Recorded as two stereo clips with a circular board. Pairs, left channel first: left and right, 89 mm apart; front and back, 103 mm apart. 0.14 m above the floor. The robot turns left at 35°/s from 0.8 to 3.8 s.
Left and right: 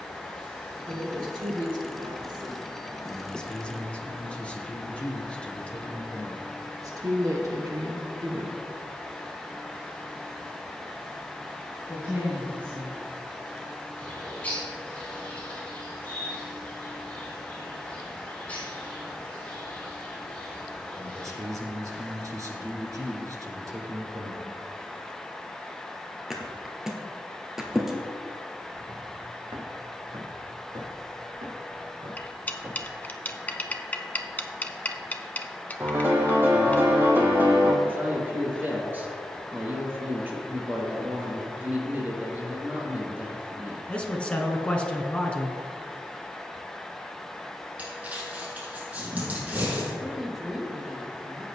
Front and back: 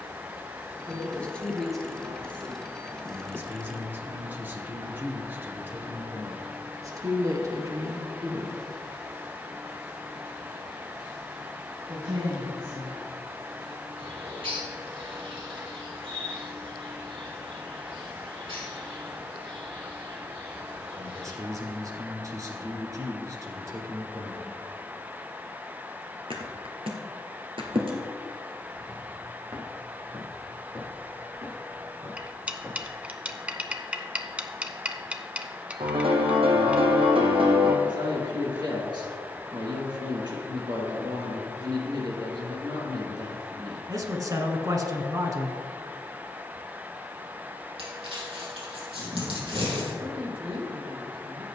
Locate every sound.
0.9 s a woman speaking: 60° right, 2.5 m; by 2.7 s 120° right, 2.5 m
3.1 s a man speaking: 170° left, 1.4 m; by 6.5 s 145° left, 1.4 m
6.7 s a woman speaking: 130° right, 2 m
11.9 s a woman speaking: 160° left, 3.5 m
14.0 s a bird: 160° left, 4 m
20.9 s a man speaking: 130° right, 1.8 m
26.3 s a thud: 175° right, 1.5 m
28.7 s footsteps: 135° right, 1.8 m; by 32.9 s 110° right, 4.5 m
32.2 s cutlery clinking: 125° left, 0.7 m
35.8 s a piano: 155° right, 1.5 m
37.9 s a woman speaking: 155° right, 3 m
43.9 s a man speaking: 160° left, 1.3 m
47.8 s crumpling: 160° right, 4 m
50.0 s a woman speaking: 175° right, 2.5 m